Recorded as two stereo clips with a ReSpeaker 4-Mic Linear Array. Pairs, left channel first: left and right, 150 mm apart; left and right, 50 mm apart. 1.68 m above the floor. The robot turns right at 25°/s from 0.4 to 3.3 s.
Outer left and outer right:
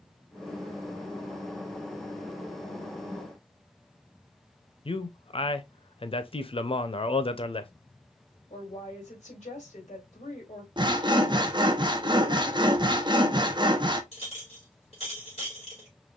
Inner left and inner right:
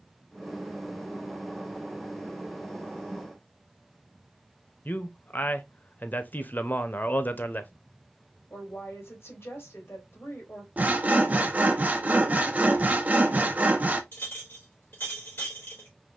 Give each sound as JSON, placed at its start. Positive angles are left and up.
{"t": 4.8, "sound": "a man speaking", "side_deg": 40, "distance_m": 0.6}
{"t": 8.5, "sound": "a woman speaking", "side_deg": 55, "distance_m": 2.5}
{"t": 10.8, "sound": "sawing", "side_deg": -35, "distance_m": 0.7}
{"t": 14.1, "sound": "a clink", "side_deg": 45, "distance_m": 3.0}